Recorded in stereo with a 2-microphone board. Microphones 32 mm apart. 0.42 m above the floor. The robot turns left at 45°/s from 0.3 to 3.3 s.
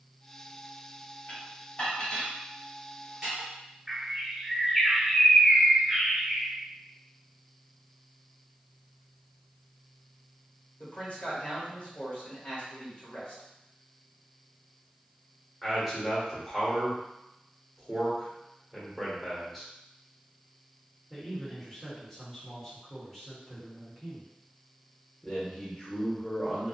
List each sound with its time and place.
1.3 s dishes clattering: 65° left (ahead or behind), 1.7 m; by 3.5 s 15° right (ahead or behind), 1.7 m
3.9 s a bird: 20° right (ahead or behind), 1.0 m
10.8 s a man speaking: 40° left (ahead or behind), 1.2 m
15.6 s a man speaking: centre (ahead or behind), 0.9 m
21.1 s a man speaking: 10° left (ahead or behind), 1.2 m
25.2 s a man speaking: 15° left (ahead or behind), 0.8 m